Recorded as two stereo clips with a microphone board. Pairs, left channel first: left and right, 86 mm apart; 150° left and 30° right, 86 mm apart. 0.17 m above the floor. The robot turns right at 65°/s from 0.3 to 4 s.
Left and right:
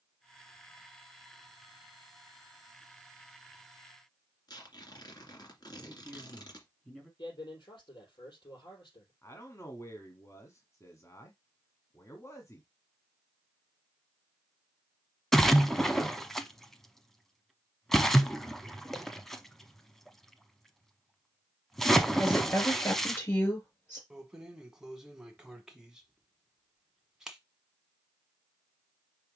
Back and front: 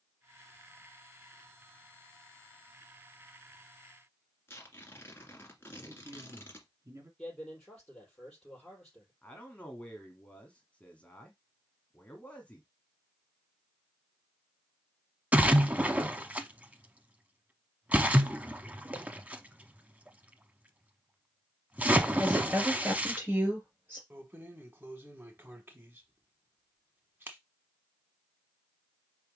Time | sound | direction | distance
4.5 | tearing paper | 95° left | 1.9 m
5.8 | a man speaking | 5° left | 2.5 m
7.2 | a man speaking | 65° left | 4 m
9.2 | a man speaking | 90° left | 1.2 m
15.3 | a splash | 10° left | 0.7 m
22.2 | a woman speaking | 35° left | 3.5 m
24.1 | keys jangling | 15° right | 1.1 m